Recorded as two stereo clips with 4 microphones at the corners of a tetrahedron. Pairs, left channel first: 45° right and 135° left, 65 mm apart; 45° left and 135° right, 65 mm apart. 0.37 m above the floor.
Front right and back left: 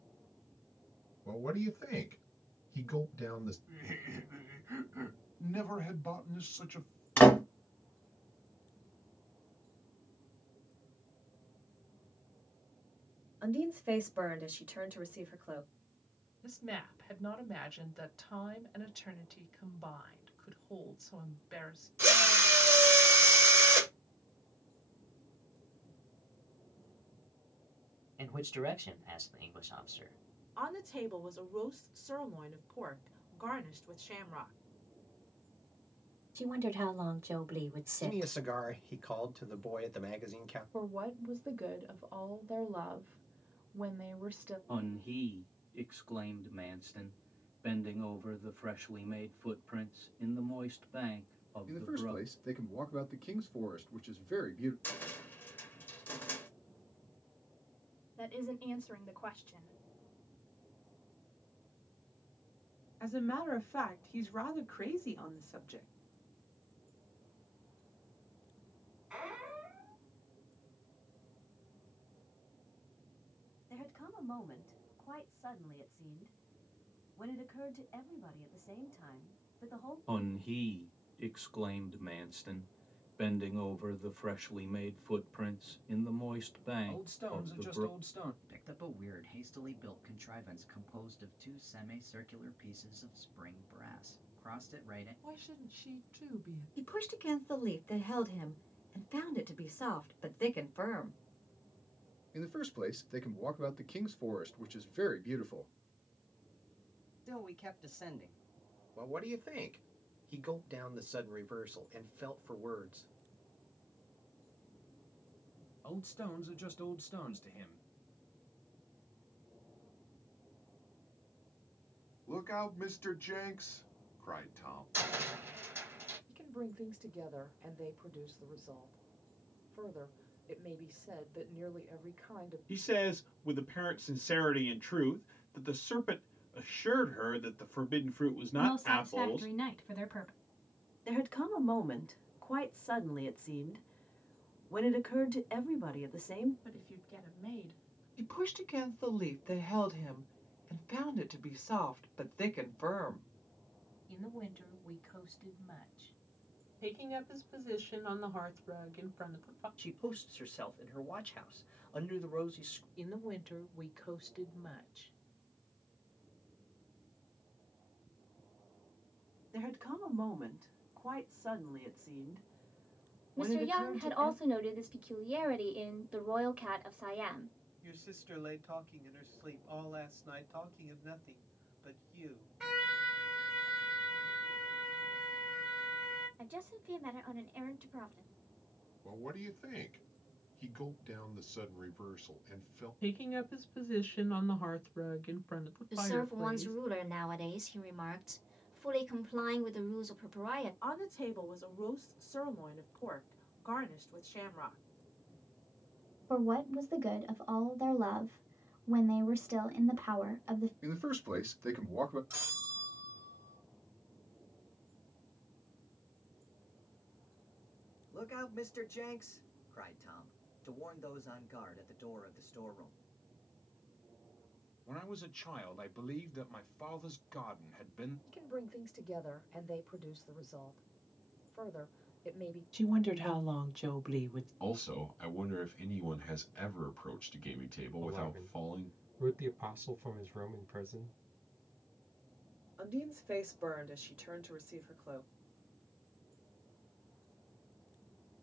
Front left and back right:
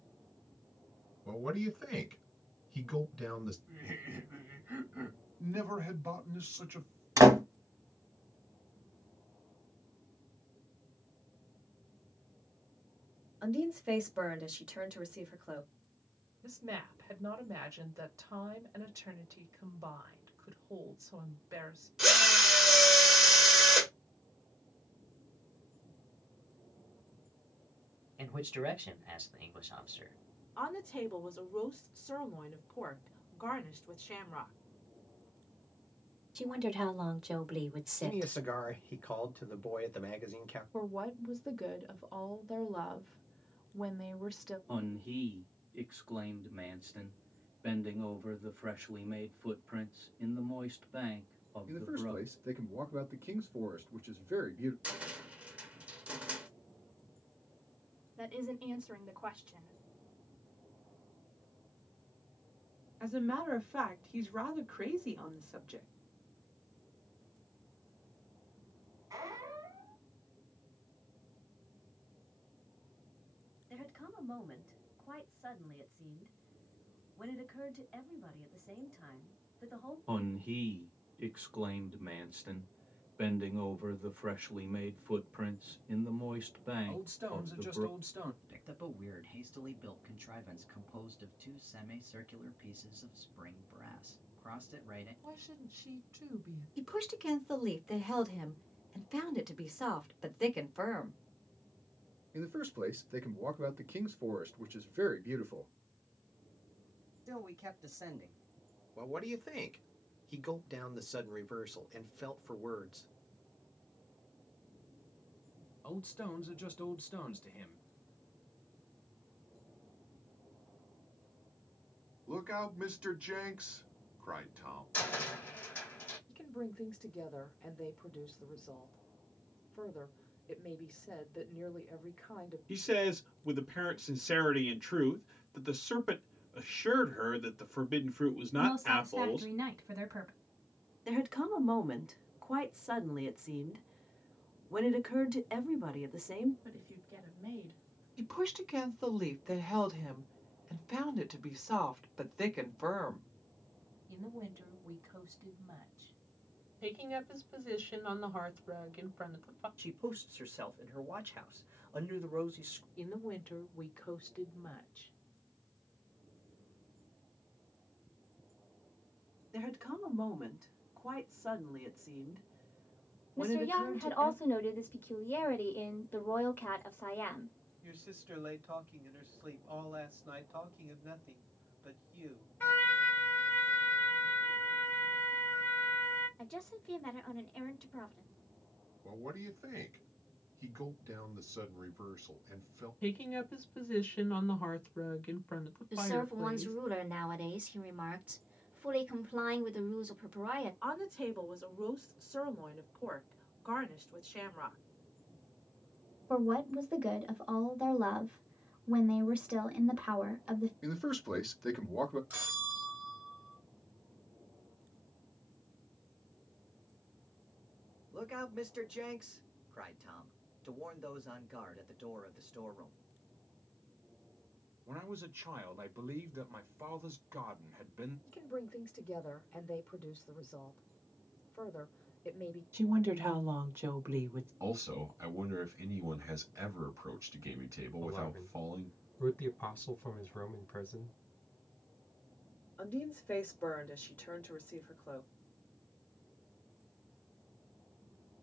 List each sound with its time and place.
1.2 s a man speaking: 45° right, 1.8 m
3.7 s laughter: 170° left, 1.8 m
5.4 s a man speaking: 100° right, 1.9 m
7.2 s a door slam: 105° right, 1.5 m
13.4 s a woman speaking: 165° left, 1.3 m
16.4 s a woman speaking: 130° right, 1.5 m
22.0 s a drill: 150° left, 1.3 m
28.2 s a man speaking: 165° left, 1.9 m
30.6 s a woman speaking: 65° left, 0.8 m
36.4 s a woman speaking: 145° left, 1.3 m
38.0 s a man speaking: 25° left, 1.0 m
40.7 s a woman speaking: 135° left, 0.9 m
44.7 s a man speaking: 175° left, 1.6 m
51.7 s a man speaking: 130° right, 1.2 m
54.8 s a cupboard door: 80° right, 0.6 m
58.2 s a woman speaking: 80° right, 0.9 m
63.0 s a woman speaking: 65° right, 1.3 m
69.1 s a squeak: 150° right, 0.7 m
73.7 s a woman speaking: 50° right, 1.8 m
80.1 s a man speaking: 145° right, 1.3 m
86.9 s a man speaking: 95° right, 1.9 m
88.4 s a man speaking: 170° left, 2.0 m
95.2 s a woman speaking: 170° right, 1.6 m
96.8 s a woman speaking: 55° right, 1.1 m
102.3 s a man speaking: 125° right, 0.9 m
107.3 s a man speaking: 120° right, 1.9 m
109.0 s a man speaking: 135° left, 0.8 m
115.8 s a man speaking: 10° right, 1.1 m
122.3 s a man speaking: 75° right, 1.1 m
124.9 s a cupboard door: 95° left, 1.2 m
126.3 s a woman speaking: 100° left, 0.8 m
132.7 s a man speaking: 60° right, 0.8 m
138.6 s a woman speaking: 115° right, 2.0 m
141.1 s a woman speaking: 75° right, 0.8 m
146.6 s a woman speaking: 105° right, 2.0 m
148.2 s a woman speaking: 60° right, 1.3 m
154.1 s a woman speaking: 115° right, 2 m
156.8 s a woman speaking: 165° left, 1.6 m
159.8 s a man speaking: 105° right, 1.2 m
163.0 s a woman speaking: 55° left, 0.8 m
169.5 s a woman speaking: 155° left, 1.5 m
173.4 s a woman speaking: 75° left, 1.0 m
177.8 s a man speaking: 175° left, 1.7 m
182.6 s a trumpet: 65° left, 1.1 m
186.4 s a woman speaking: 115° left, 1.1 m
189.0 s a man speaking: 120° right, 1.9 m
193.0 s a woman speaking: 5° right, 1.1 m
195.9 s a woman speaking: 150° right, 0.9 m
200.8 s a woman speaking: 55° right, 1.4 m
206.3 s a woman speaking: 165° left, 1.3 m
210.8 s a man speaking: 140° left, 1.0 m
212.3 s a bell: 170° left, 1.8 m
218.1 s a man speaking: 60° right, 1.4 m
224.9 s a man speaking: 120° right, 1.0 m
228.3 s a woman speaking: 40° left, 0.9 m
232.7 s a woman speaking: 140° right, 1.0 m
234.6 s a man speaking: 115° right, 2.0 m
238.0 s a man speaking: 90° left, 1.5 m
242.8 s a woman speaking: 85° left, 0.9 m